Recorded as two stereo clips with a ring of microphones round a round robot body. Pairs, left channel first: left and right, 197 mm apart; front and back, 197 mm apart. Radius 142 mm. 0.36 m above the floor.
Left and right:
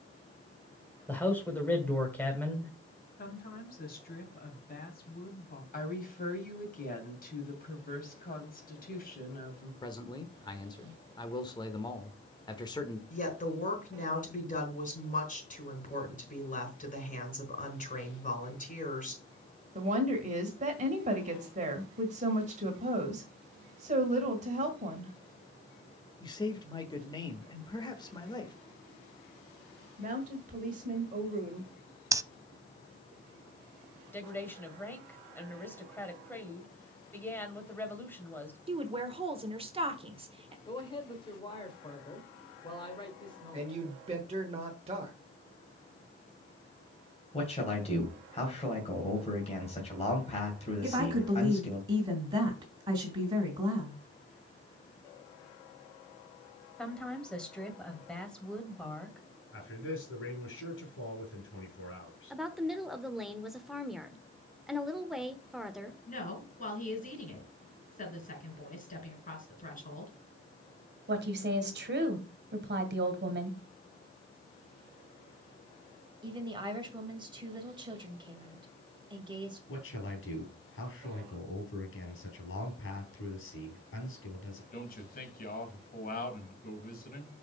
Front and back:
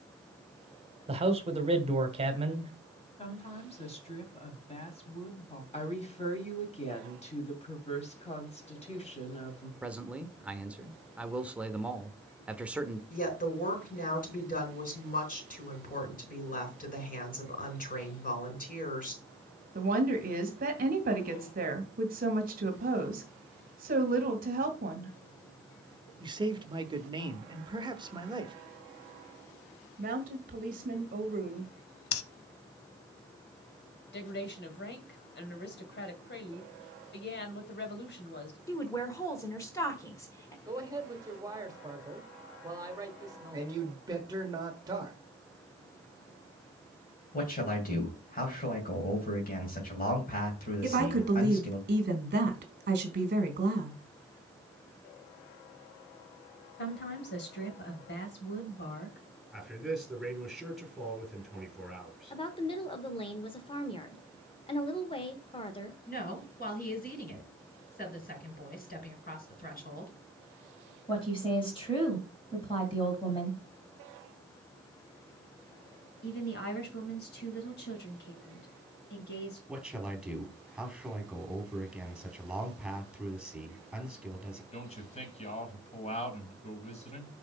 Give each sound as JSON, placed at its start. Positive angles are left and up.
{"t": 1.1, "sound": "a man speaking", "azimuth_deg": 165, "distance_m": 1.4}
{"t": 3.2, "sound": "a woman speaking", "azimuth_deg": 55, "distance_m": 3.0}
{"t": 5.7, "sound": "a woman speaking", "azimuth_deg": 55, "distance_m": 3.0}
{"t": 9.8, "sound": "a man speaking", "azimuth_deg": 105, "distance_m": 0.8}
{"t": 13.1, "sound": "a woman speaking", "azimuth_deg": 45, "distance_m": 4.0}
{"t": 19.8, "sound": "a woman speaking", "azimuth_deg": -140, "distance_m": 1.5}
{"t": 26.2, "sound": "a man speaking", "azimuth_deg": 135, "distance_m": 0.9}
{"t": 30.0, "sound": "a woman speaking", "azimuth_deg": -135, "distance_m": 1.4}
{"t": 32.1, "sound": "breathing", "azimuth_deg": -15, "distance_m": 0.5}
{"t": 34.1, "sound": "a woman speaking", "azimuth_deg": 10, "distance_m": 2.0}
{"t": 38.7, "sound": "a woman speaking", "azimuth_deg": -60, "distance_m": 1.3}
{"t": 40.6, "sound": "a man speaking", "azimuth_deg": 125, "distance_m": 1.6}
{"t": 43.5, "sound": "a man speaking", "azimuth_deg": -125, "distance_m": 0.9}
{"t": 47.3, "sound": "a man speaking", "azimuth_deg": 35, "distance_m": 2.5}
{"t": 50.8, "sound": "a woman speaking", "azimuth_deg": -150, "distance_m": 1.6}
{"t": 56.8, "sound": "a woman speaking", "azimuth_deg": 5, "distance_m": 2.5}
{"t": 59.5, "sound": "a man speaking", "azimuth_deg": 90, "distance_m": 3.5}
{"t": 62.3, "sound": "a woman speaking", "azimuth_deg": -5, "distance_m": 0.8}
{"t": 66.1, "sound": "a woman speaking", "azimuth_deg": 40, "distance_m": 4.0}
{"t": 71.1, "sound": "a woman speaking", "azimuth_deg": -70, "distance_m": 1.9}
{"t": 76.2, "sound": "a woman speaking", "azimuth_deg": -30, "distance_m": 2.0}
{"t": 79.7, "sound": "a man speaking", "azimuth_deg": 95, "distance_m": 3.5}
{"t": 84.7, "sound": "a man speaking", "azimuth_deg": 55, "distance_m": 2.5}